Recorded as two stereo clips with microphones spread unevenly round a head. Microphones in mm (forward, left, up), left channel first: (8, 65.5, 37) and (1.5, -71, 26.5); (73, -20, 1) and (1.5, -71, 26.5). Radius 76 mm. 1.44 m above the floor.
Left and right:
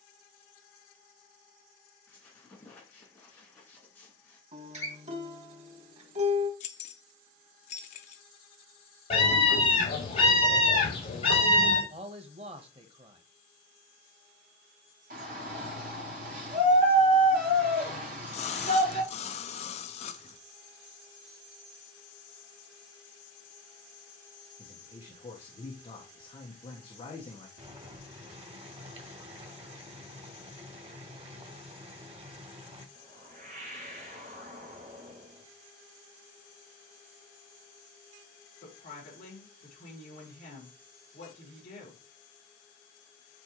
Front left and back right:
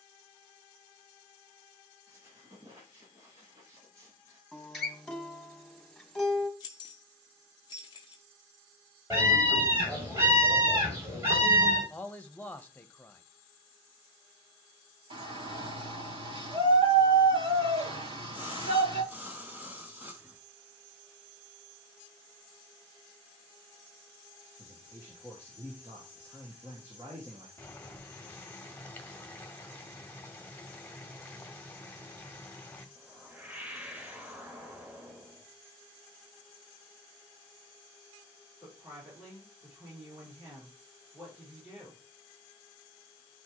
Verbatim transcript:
All is lost, they cried. His impatient horse leaped off, his hind flanks rising like... But privately, between you and him, what did he do?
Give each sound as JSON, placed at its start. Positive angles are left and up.
{"t": 2.1, "sound": "a squeak", "azimuth_deg": 165, "distance_m": 3.0}
{"t": 4.5, "sound": "a guitar", "azimuth_deg": -50, "distance_m": 1.8}
{"t": 6.6, "sound": "keys jangling", "azimuth_deg": 100, "distance_m": 0.8}
{"t": 9.1, "sound": "a scream", "azimuth_deg": 140, "distance_m": 7.0}
{"t": 11.9, "sound": "a man speaking", "azimuth_deg": -40, "distance_m": 1.2}
{"t": 15.1, "sound": "a shout", "azimuth_deg": -125, "distance_m": 4.0}
{"t": 18.0, "sound": "a splash", "azimuth_deg": 135, "distance_m": 0.8}
{"t": 24.6, "sound": "a man speaking", "azimuth_deg": 145, "distance_m": 1.4}
{"t": 27.6, "sound": "boiling", "azimuth_deg": -45, "distance_m": 1.5}
{"t": 33.0, "sound": "a whoosh", "azimuth_deg": -110, "distance_m": 1.4}
{"t": 38.6, "sound": "a woman speaking", "azimuth_deg": 130, "distance_m": 4.0}